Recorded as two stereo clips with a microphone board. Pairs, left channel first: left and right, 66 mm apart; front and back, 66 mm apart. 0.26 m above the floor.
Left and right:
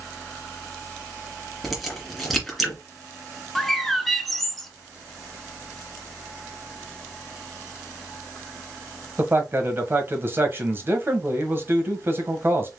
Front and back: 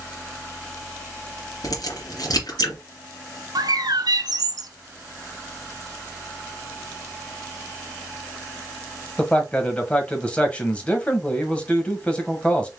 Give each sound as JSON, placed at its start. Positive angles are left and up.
{"t": 1.6, "sound": "a crack", "azimuth_deg": 0, "distance_m": 1.9}
{"t": 3.5, "sound": "a bird", "azimuth_deg": 180, "distance_m": 0.7}
{"t": 9.2, "sound": "a man speaking", "azimuth_deg": -60, "distance_m": 1.2}